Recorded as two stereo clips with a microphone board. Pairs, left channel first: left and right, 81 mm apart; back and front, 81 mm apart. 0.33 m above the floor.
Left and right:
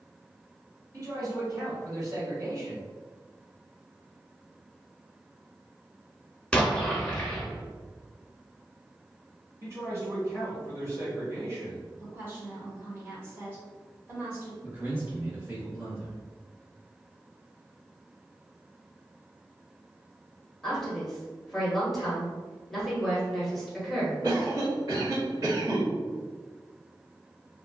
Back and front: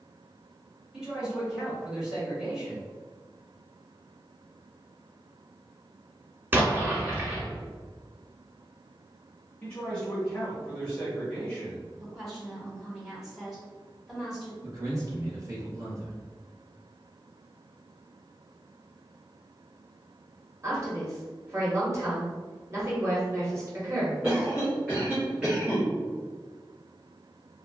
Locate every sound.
0.9 s a man speaking: 80° right, 1.9 m
6.5 s an explosion: 25° left, 0.7 m
9.6 s a man speaking: 110° right, 1.0 m
12.0 s a woman speaking: 90° right, 1.2 m
14.6 s a man speaking: 35° right, 2.0 m
20.6 s a woman speaking: straight ahead, 1.1 m
24.2 s a cough: 75° right, 1.6 m